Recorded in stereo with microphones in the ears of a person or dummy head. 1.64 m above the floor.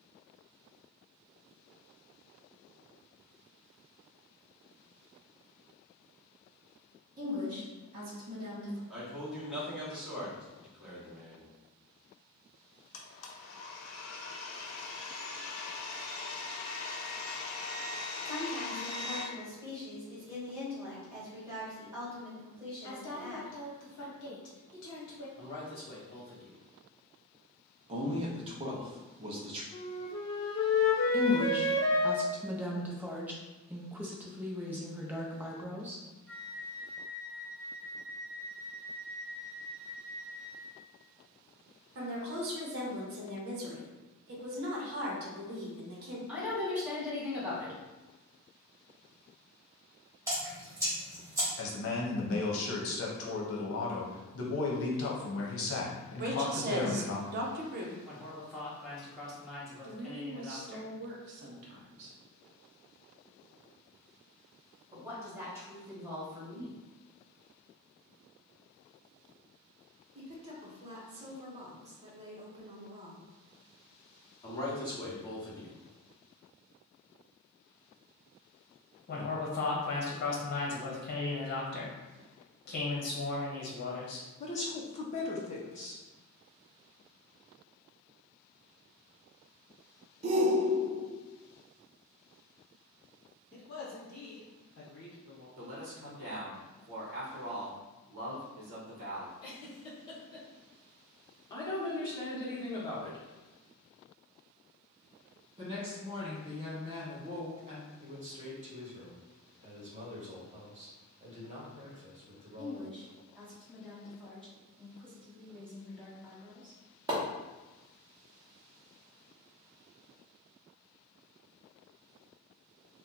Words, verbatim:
English, asked Madame de... I told you nothing of the sort, declared the maid. Sometimes the intellectual species is in the intellect as regards the ultimate completion of the act. As Don left the front gate, he turned to it. Come right this way, both of you. Only at the twelfth was the truth. English, asked Madame Defarge, inquisitively raising her dark eyebrows. From their close resemblance and their misery, it was not hard to believe in the kin. I don't understand anything about it. As the man in the mail shirt stepped toward little Otto, the boy leaped up from where he sat and Rachel caught the says, Doctor Broom. One horrible thought glanced across the minds of both Kennedy and the doctor. It works sometimes. But what does that truth involve for me? He picked up a flat silver box that lay open on the wall. Come right this way, both of you. One horrible thought glanced across the minds of both Kennedy and the doctor. Came and swarm in these waters. Let us hope for better things. It was indeed. Agreed. So let us come down, for after all, love is of the valley. I don't understand anything about it. The next morning, the young man awoke and he went straight to his room at his mother's old house and did not breakfast with the Romans. English, asked Madame Defarge, inquisitively raising her dark eyebrows.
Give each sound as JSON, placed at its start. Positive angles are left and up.
{"t": 7.2, "sound": "a woman speaking", "side_deg": -35, "distance_m": 1.3}
{"t": 8.9, "sound": "a man speaking", "side_deg": -10, "distance_m": 1.1}
{"t": 12.9, "sound": "a blender", "side_deg": 70, "distance_m": 0.7}
{"t": 18.2, "sound": "a woman speaking", "side_deg": -15, "distance_m": 1.5}
{"t": 22.8, "sound": "a woman speaking", "side_deg": 65, "distance_m": 0.9}
{"t": 25.4, "sound": "a man speaking", "side_deg": 25, "distance_m": 1.5}
{"t": 27.9, "sound": "a man speaking", "side_deg": -25, "distance_m": 0.6}
{"t": 29.7, "sound": "a flute", "side_deg": 20, "distance_m": 0.5}
{"t": 31.1, "sound": "a woman speaking", "side_deg": -5, "distance_m": 0.5}
{"t": 36.3, "sound": "a flute", "side_deg": 5, "distance_m": 0.9}
{"t": 42.0, "sound": "a woman speaking", "side_deg": -60, "distance_m": 0.8}
{"t": 46.3, "sound": "a woman speaking", "side_deg": -10, "distance_m": 0.9}
{"t": 50.3, "sound": "dripping", "side_deg": -20, "distance_m": 1.4}
{"t": 51.6, "sound": "a man speaking", "side_deg": 70, "distance_m": 0.9}
{"t": 56.2, "sound": "a woman speaking", "side_deg": -55, "distance_m": 0.7}
{"t": 58.0, "sound": "a man speaking", "side_deg": -5, "distance_m": 1.1}
{"t": 59.8, "sound": "a woman speaking", "side_deg": -60, "distance_m": 0.9}
{"t": 64.9, "sound": "a woman speaking", "side_deg": -20, "distance_m": 1.4}
{"t": 70.2, "sound": "a woman speaking", "side_deg": -35, "distance_m": 0.9}
{"t": 74.4, "sound": "a man speaking", "side_deg": 15, "distance_m": 1.1}
{"t": 79.1, "sound": "a man speaking", "side_deg": 50, "distance_m": 1.0}
{"t": 84.4, "sound": "a woman speaking", "side_deg": 30, "distance_m": 0.6}
{"t": 90.2, "sound": "a shout", "side_deg": -30, "distance_m": 0.5}
{"t": 93.5, "sound": "a man speaking", "side_deg": 55, "distance_m": 0.8}
{"t": 95.6, "sound": "a man speaking", "side_deg": -40, "distance_m": 0.9}
{"t": 99.4, "sound": "a giggle", "side_deg": 25, "distance_m": 1.1}
{"t": 101.5, "sound": "a woman speaking", "side_deg": 15, "distance_m": 1.2}
{"t": 105.6, "sound": "a woman speaking", "side_deg": -35, "distance_m": 1.5}
{"t": 108.0, "sound": "a man speaking", "side_deg": -40, "distance_m": 1.1}
{"t": 112.6, "sound": "a woman speaking", "side_deg": 0, "distance_m": 1.4}
{"t": 117.1, "sound": "a splash", "side_deg": -20, "distance_m": 0.8}